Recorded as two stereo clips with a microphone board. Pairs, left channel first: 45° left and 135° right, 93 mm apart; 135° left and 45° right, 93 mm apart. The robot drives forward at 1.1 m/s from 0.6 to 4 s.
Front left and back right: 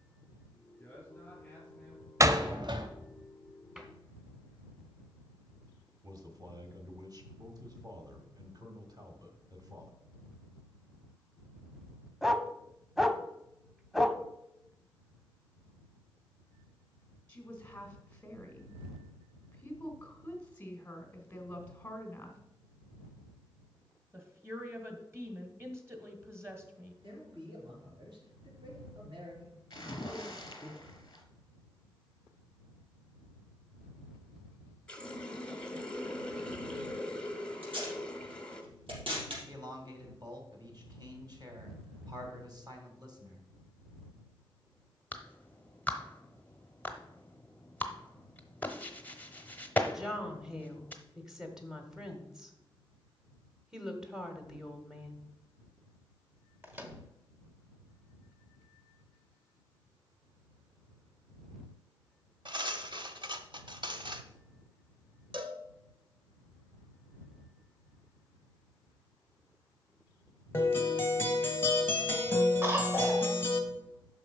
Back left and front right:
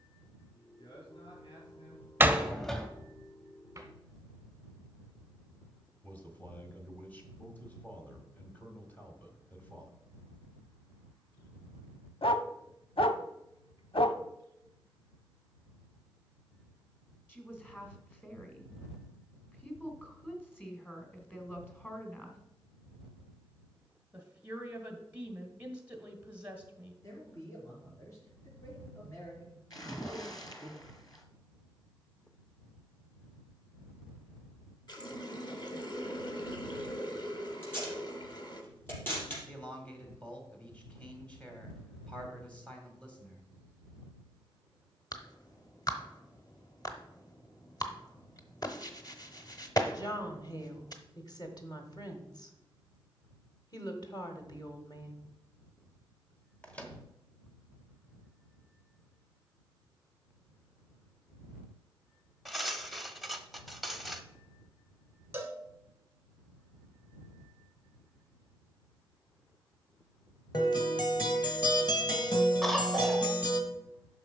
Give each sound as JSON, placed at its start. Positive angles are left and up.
{"t": 0.5, "sound": "a man speaking", "azimuth_deg": 105, "distance_m": 5.0}
{"t": 2.2, "sound": "a door slam", "azimuth_deg": -100, "distance_m": 0.8}
{"t": 3.8, "sound": "a cupboard door", "azimuth_deg": -65, "distance_m": 1.6}
{"t": 6.0, "sound": "a man speaking", "azimuth_deg": -160, "distance_m": 1.6}
{"t": 12.2, "sound": "a dog barking", "azimuth_deg": 140, "distance_m": 0.5}
{"t": 17.3, "sound": "a woman speaking", "azimuth_deg": 90, "distance_m": 1.6}
{"t": 24.1, "sound": "a woman speaking", "azimuth_deg": -105, "distance_m": 1.5}
{"t": 27.0, "sound": "a man speaking", "azimuth_deg": -165, "distance_m": 4.5}
{"t": 29.7, "sound": "a splash", "azimuth_deg": 90, "distance_m": 1.3}
{"t": 34.9, "sound": "a running tap", "azimuth_deg": 120, "distance_m": 1.1}
{"t": 37.6, "sound": "tape being pulled", "azimuth_deg": -160, "distance_m": 4.0}
{"t": 39.4, "sound": "a man speaking", "azimuth_deg": -150, "distance_m": 2.0}
{"t": 45.1, "sound": "a clap", "azimuth_deg": 110, "distance_m": 0.9}
{"t": 49.9, "sound": "a woman speaking", "azimuth_deg": 145, "distance_m": 1.5}
{"t": 56.6, "sound": "a microwave", "azimuth_deg": -170, "distance_m": 1.1}
{"t": 62.5, "sound": "cutlery clinking", "azimuth_deg": -135, "distance_m": 0.7}
{"t": 65.3, "sound": "a cowbell", "azimuth_deg": -110, "distance_m": 0.9}
{"t": 70.5, "sound": "a guitar", "azimuth_deg": 105, "distance_m": 1.3}
{"t": 72.6, "sound": "a cough", "azimuth_deg": -140, "distance_m": 1.1}